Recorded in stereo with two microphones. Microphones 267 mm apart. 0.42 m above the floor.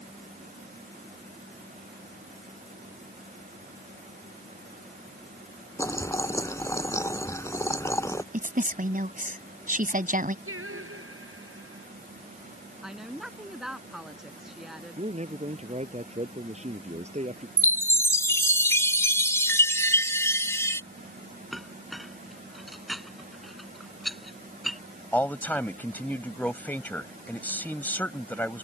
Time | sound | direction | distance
5.8 | boiling | 10° left (ahead or behind) | ?
8.3 | a woman speaking | 30° right (ahead or behind) | ?
10.4 | singing | 50° right (ahead or behind) | ?
12.8 | a woman speaking | centre (ahead or behind) | ?
15.0 | a man speaking | 25° right (ahead or behind) | ?
17.6 | a chime | 10° left (ahead or behind) | ?
21.5 | a clink | centre (ahead or behind) | ?
25.1 | a man speaking | 5° left (ahead or behind) | ?